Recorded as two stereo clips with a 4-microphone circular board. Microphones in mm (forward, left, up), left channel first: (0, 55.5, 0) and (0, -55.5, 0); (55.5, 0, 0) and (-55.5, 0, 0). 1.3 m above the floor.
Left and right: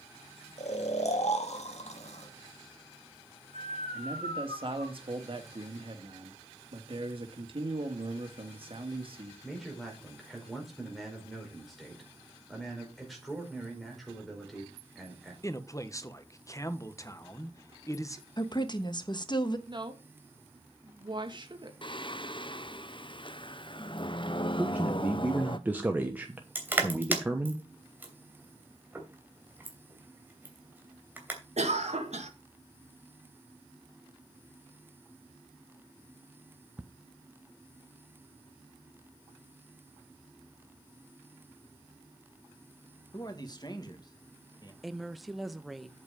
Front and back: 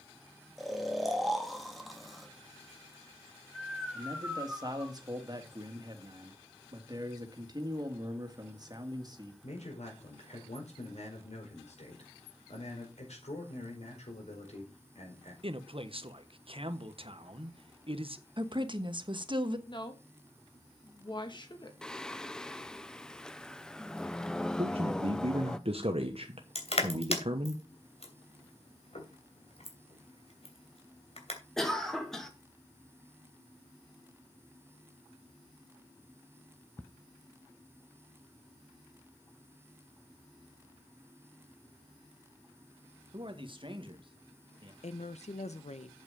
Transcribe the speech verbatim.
Never does silence hold that grim headman, but there is a continual murmur from the sounding sea. Major Lackland had once been a man of note in the state, a man of extraordinary natural ability and act. In a place like Campbelltown, it is... Her prettiness was still... The... No. Why should it? Fortunately, we were not discouraged, and we determined... Who are these strangers? Yeah. A merciless raid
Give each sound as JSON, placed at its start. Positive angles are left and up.
{"t": 0.6, "sound": "snoring", "azimuth_deg": 90, "distance_m": 1.7}
{"t": 3.9, "sound": "a man speaking", "azimuth_deg": -125, "distance_m": 1.8}
{"t": 9.4, "sound": "a man speaking", "azimuth_deg": 0, "distance_m": 5.0}
{"t": 15.4, "sound": "a man speaking", "azimuth_deg": 150, "distance_m": 1.1}
{"t": 18.4, "sound": "a woman speaking", "azimuth_deg": 135, "distance_m": 1.1}
{"t": 19.7, "sound": "a woman speaking", "azimuth_deg": -45, "distance_m": 2.0}
{"t": 21.8, "sound": "singing", "azimuth_deg": 85, "distance_m": 0.6}
{"t": 24.6, "sound": "a man speaking", "azimuth_deg": -165, "distance_m": 1.1}
{"t": 26.6, "sound": "crushing", "azimuth_deg": -20, "distance_m": 3.0}
{"t": 31.6, "sound": "a cough", "azimuth_deg": -85, "distance_m": 1.7}
{"t": 36.8, "sound": "ticking", "azimuth_deg": -35, "distance_m": 0.6}
{"t": 43.1, "sound": "a man speaking", "azimuth_deg": 140, "distance_m": 1.7}
{"t": 44.8, "sound": "a woman speaking", "azimuth_deg": 0, "distance_m": 0.8}